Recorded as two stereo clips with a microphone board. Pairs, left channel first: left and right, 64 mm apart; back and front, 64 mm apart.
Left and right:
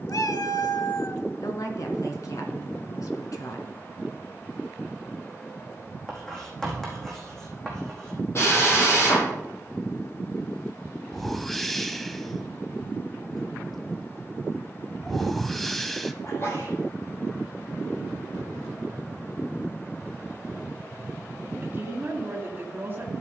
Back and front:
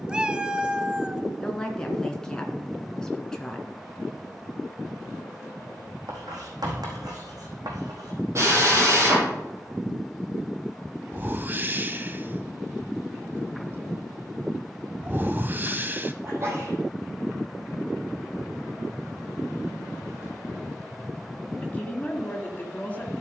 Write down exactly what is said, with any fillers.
I don't like that black cat. Let's try.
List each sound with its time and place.
0.1 s a cat meowing: 75° left, 0.6 m
1.4 s a woman speaking: 105° left, 2.5 m
6.1 s writing: 10° left, 4.5 m
8.3 s a drill: 45° left, 6.5 m
11.1 s a whoosh: 5° left, 0.9 m
16.2 s a sneeze: 45° left, 8 m
21.6 s a woman speaking: 130° right, 1.8 m